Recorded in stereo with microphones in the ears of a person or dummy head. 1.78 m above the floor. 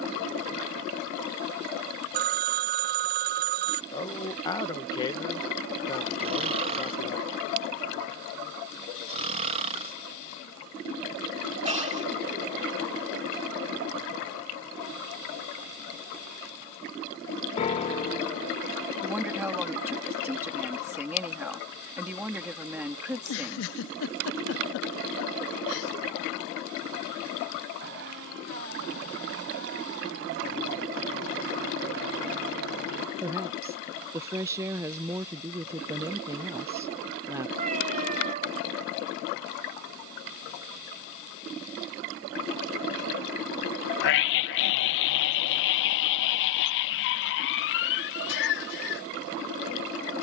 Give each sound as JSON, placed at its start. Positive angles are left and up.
{"t": 2.1, "sound": "a phone ringing", "side_deg": -50}
{"t": 3.9, "sound": "a man speaking", "side_deg": 20}
{"t": 6.2, "sound": "snoring", "side_deg": -30}
{"t": 11.7, "sound": "breathing", "side_deg": -35}
{"t": 17.6, "sound": "a piano", "side_deg": 30}
{"t": 19.0, "sound": "a woman speaking", "side_deg": -5}
{"t": 23.1, "sound": "a giggle", "side_deg": 70}
{"t": 27.8, "sound": "a squeak", "side_deg": -65}
{"t": 33.2, "sound": "a woman speaking", "side_deg": -15}
{"t": 37.6, "sound": "a cat meowing", "side_deg": -40}
{"t": 44.0, "sound": "a scream", "side_deg": 65}